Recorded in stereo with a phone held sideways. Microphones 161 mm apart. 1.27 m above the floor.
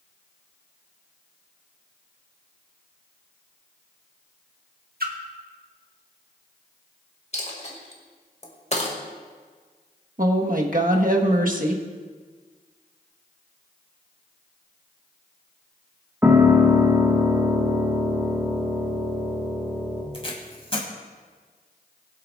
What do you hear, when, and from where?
5.0 s a splash: 70° right (ahead or behind), 1.4 m
7.3 s a dropped coin: 45° left (ahead or behind), 1.6 m
10.2 s a woman speaking: 60° right (ahead or behind), 1.2 m
16.2 s a piano: 15° right (ahead or behind), 1.4 m
20.1 s tape being pulled: 35° left (ahead or behind), 1.7 m